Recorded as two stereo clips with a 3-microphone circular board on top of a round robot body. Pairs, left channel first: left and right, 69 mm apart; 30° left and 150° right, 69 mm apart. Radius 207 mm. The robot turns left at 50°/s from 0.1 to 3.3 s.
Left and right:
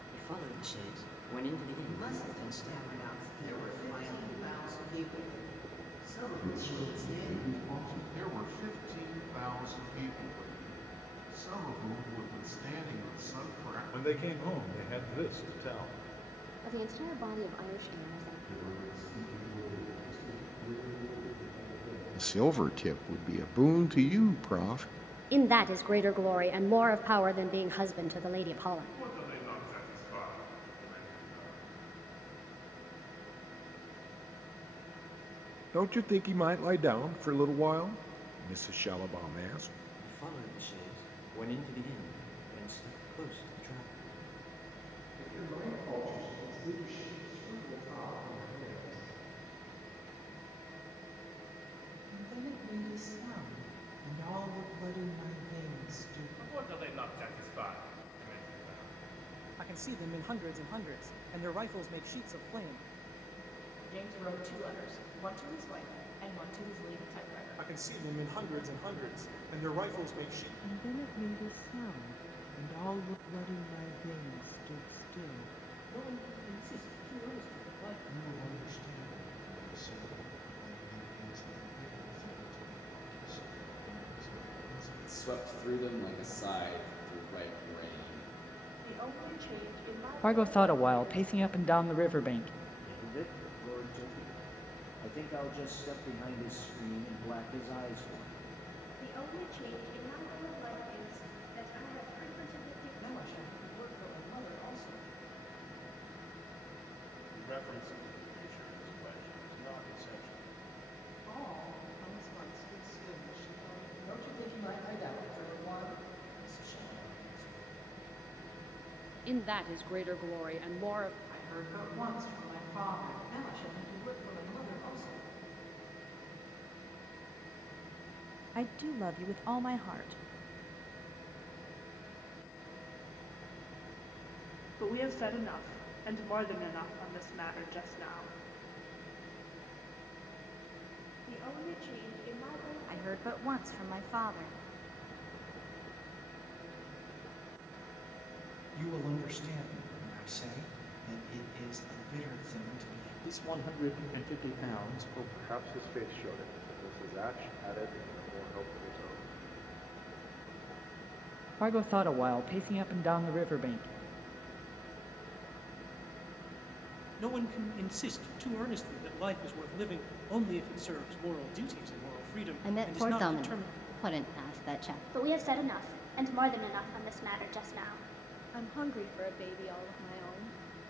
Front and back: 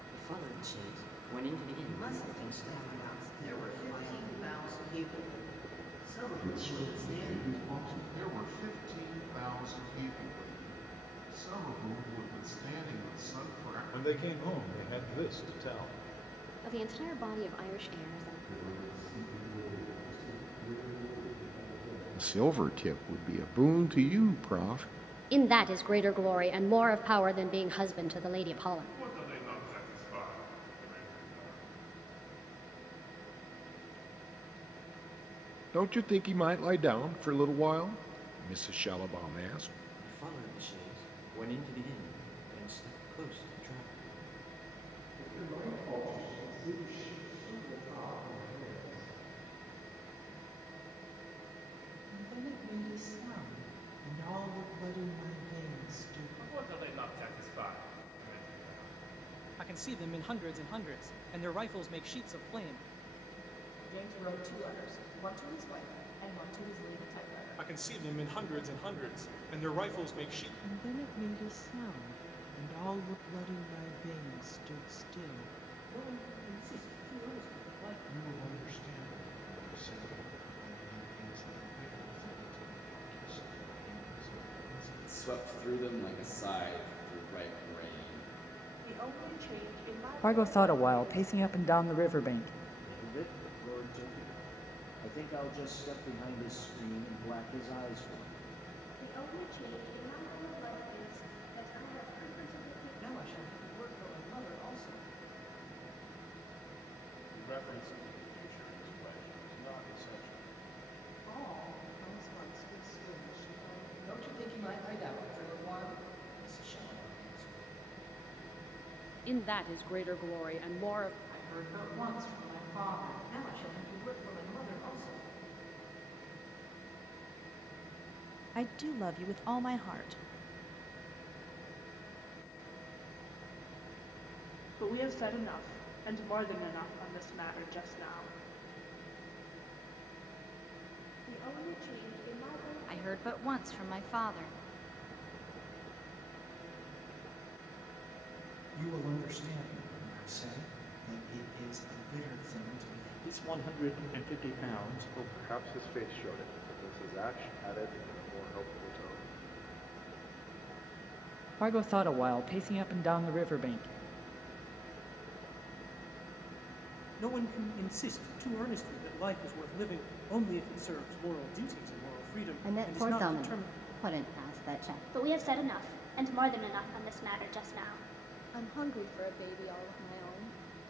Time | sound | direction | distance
0.1 | a man speaking | 145° right | 2.5 m
1.8 | a man speaking | 100° left | 7.5 m
3.4 | a man speaking | 105° left | 8.5 m
6.3 | a man speaking | 135° left | 5 m
8.1 | a man speaking | 150° right | 4.5 m
13.9 | a man speaking | 40° left | 1.9 m
16.6 | a woman speaking | 65° right | 1.6 m
18.5 | a man speaking | 175° right | 7.5 m
22.1 | a man speaking | 165° left | 0.8 m
25.3 | a woman speaking | 90° right | 0.9 m
28.8 | a man speaking | 145° left | 7 m
35.7 | a man speaking | 90° right | 0.8 m
40.0 | a man speaking | 150° left | 2.5 m
45.2 | a man speaking | 175° left | 8.5 m
52.1 | a woman speaking | 130° right | 4 m
56.4 | a man speaking | 155° right | 3.5 m
59.6 | a man speaking | 70° right | 0.8 m
63.9 | a woman speaking | 30° left | 5.5 m
67.6 | a man speaking | 55° right | 1.8 m
70.6 | a woman speaking | 115° left | 0.9 m
75.9 | a man speaking | 150° left | 2.5 m
78.1 | a man speaking | 100° left | 3.5 m
85.0 | a man speaking | 80° left | 2.5 m
88.8 | a woman speaking | 110° right | 3.5 m
90.2 | a man speaking | 25° left | 0.8 m
92.9 | a man speaking | 40° left | 1.7 m
99.0 | a woman speaking | 50° left | 9 m
103.0 | a man speaking | 105° left | 3.5 m
107.3 | a man speaking | 50° left | 4.5 m
111.3 | a woman speaking | 35° left | 7.5 m
114.1 | a man speaking | 115° left | 4.5 m
119.3 | a woman speaking | 25° right | 1.0 m
121.3 | a woman speaking | 140° right | 8 m
123.3 | a man speaking | 90° left | 5.5 m
128.6 | a woman speaking | 75° right | 0.7 m
134.8 | a woman speaking | 45° left | 1.9 m
141.3 | a woman speaking | 40° left | 8.5 m
142.9 | a woman speaking | 50° right | 1.1 m
148.8 | a man speaking | 170° left | 3.5 m
153.2 | a man speaking | 80° left | 1.9 m
155.3 | a man speaking | 35° right | 2 m
161.6 | a man speaking | 90° right | 1.0 m
167.2 | a man speaking | 5° right | 1.7 m
172.6 | a woman speaking | 175° left | 1.0 m
175.1 | a woman speaking | 120° right | 1.6 m
178.5 | a woman speaking | 35° left | 1.2 m